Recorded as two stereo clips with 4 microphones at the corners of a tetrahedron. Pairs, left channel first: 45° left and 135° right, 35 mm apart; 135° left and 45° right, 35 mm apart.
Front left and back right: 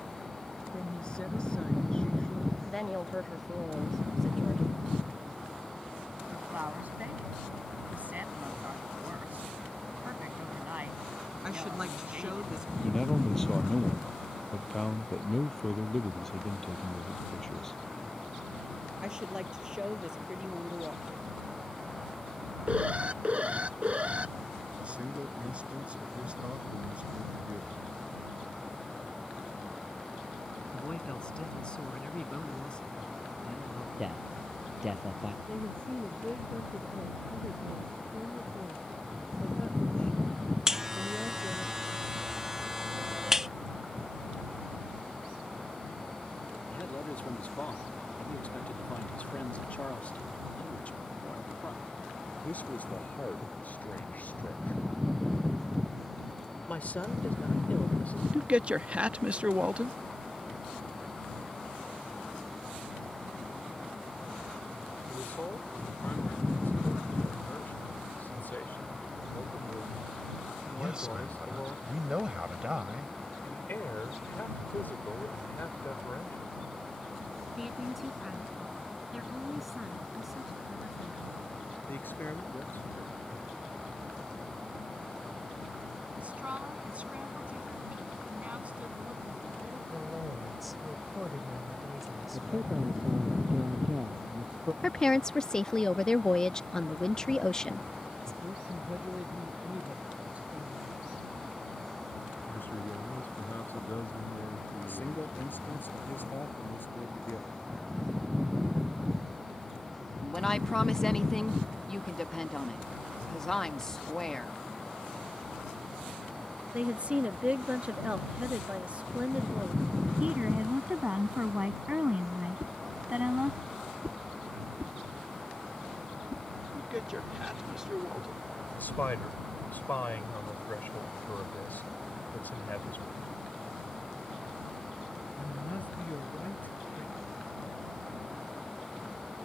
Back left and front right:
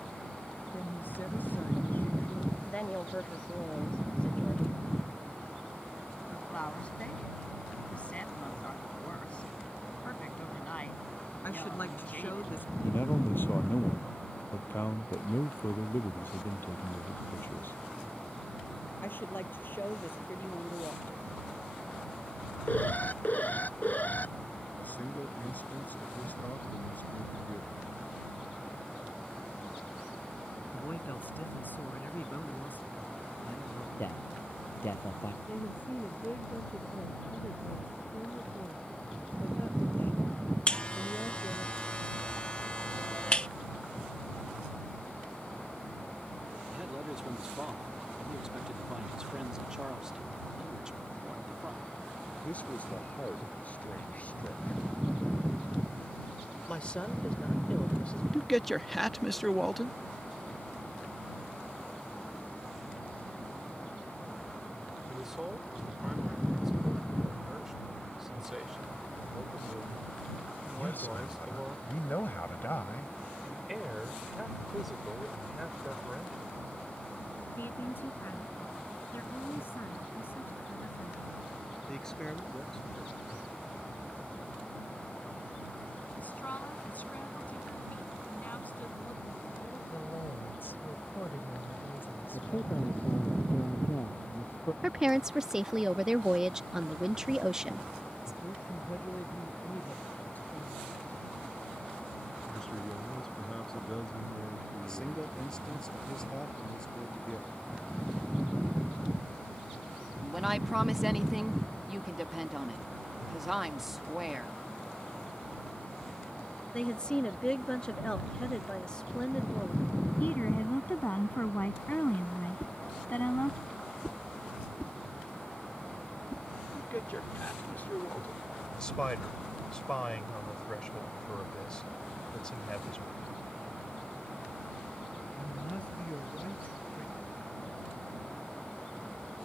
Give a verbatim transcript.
Can you set aside as usual? Then you'll hurt her feelings, said Georgie. The flowers faded. The sandalops aren't the worst. Perfect overnight. I no, should like to show this. He not only saw no one, but found that no further liberties had been taken over the pictures. I should like to show this pretty one to Walter. A single instance of this thoughtfulness proved to give. The boy felt stiff and sore in every bone and muscle. Death. Death, I thought. They had seen a big bunch of eggs covered with in the floor. But not much. And the answer was... He had letters from his father. He expected to find his friends in Charleston, in Richmond, or on the front. This was the heart of the strange structure. My son does not know this. Did you get your hat, Mister Walton? The result was the primary sensation, open movement, and likewise we know how to die. Airs half physical and half deferential. They had been too proud. Their only son was such a clever thinker. The experiment works. The straw had scrambled to her feet and now stood looking at the loads reported on the daisies. The paper on the phone. Our parents were safely over their voyage on the wintry ocean. Perhaps a dozen or a single instance of his thoughtfulness good to give. When I promise anything, you can depend on it, because I'm square. They had seen a big bunch of elk headed by a splendid woman. Peter had looked about for a wife early in life, but I loved. Get your hat, Mister Walton. A spider, spying on the threshold for abyss, lets him have his way. You must be your right.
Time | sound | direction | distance
0.7 | a woman speaking | 105° left | ?
2.7 | a woman speaking | 120° left | ?
6.3 | a woman speaking | 170° right | ?
11.4 | a woman speaking | 155° left | ?
12.8 | a man speaking | 120° left | ?
19.0 | a woman speaking | 155° left | ?
22.7 | an alarm | 175° left | ?
24.8 | a man speaking | 170° left | ?
30.7 | a man speaking | 105° left | ?
34.0 | a man speaking | 145° left | ?
35.5 | a woman speaking | 105° left | ?
40.7 | a buzzer | 155° left | ?
46.7 | a man speaking | 15° left | ?
52.4 | a man speaking | 85° left | ?
56.7 | a woman speaking | 80° left | ?
58.3 | a man speaking | 145° right | ?
65.1 | a man speaking | 30° left | ?
70.8 | a man speaking | 160° left | ?
73.4 | a man speaking | 40° left | ?
77.6 | a woman speaking | 140° left | ?
81.9 | a man speaking | 60° left | ?
86.2 | a woman speaking | 175° left | ?
89.9 | a woman speaking | 135° left | ?
92.3 | a man speaking | 165° left | ?
94.8 | a woman speaking | 5° left | ?
98.4 | a man speaking | 170° left | ?
102.5 | a man speaking | 60° left | ?
104.8 | a man speaking | 65° left | ?
110.2 | a woman speaking | 15° left | ?
116.7 | a woman speaking | 170° right | ?
120.2 | a woman speaking | 175° left | ?
122.6 | a whoosh | 175° right | ?
126.8 | a man speaking | 155° left | ?
128.8 | a man speaking | 70° left | ?
135.4 | a man speaking | 80° left | ?